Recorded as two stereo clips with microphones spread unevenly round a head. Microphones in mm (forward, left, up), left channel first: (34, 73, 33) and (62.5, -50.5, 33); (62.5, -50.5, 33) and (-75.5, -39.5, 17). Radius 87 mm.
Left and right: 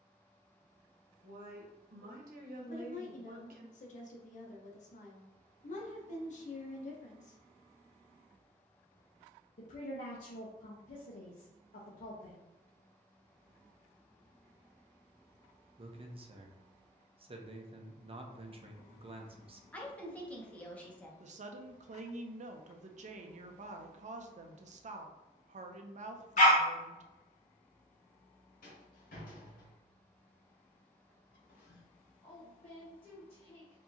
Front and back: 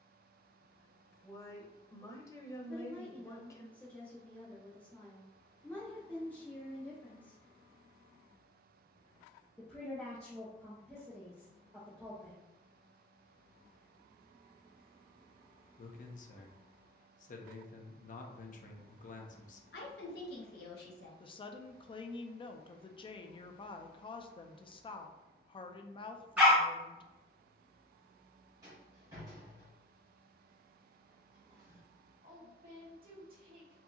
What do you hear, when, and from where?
1.2 s a woman speaking: 75° right, 1.0 m
2.7 s a woman speaking: 75° left, 1.0 m
9.6 s a woman speaking: 85° left, 0.9 m
15.8 s a man speaking: 35° right, 0.8 m
19.7 s a woman speaking: 25° left, 1.3 m
21.2 s a woman speaking: 60° right, 0.6 m
26.4 s a dog barking: 90° left, 1.6 m
28.6 s a rattle: 105° left, 1.6 m
32.2 s a woman speaking: 155° left, 1.3 m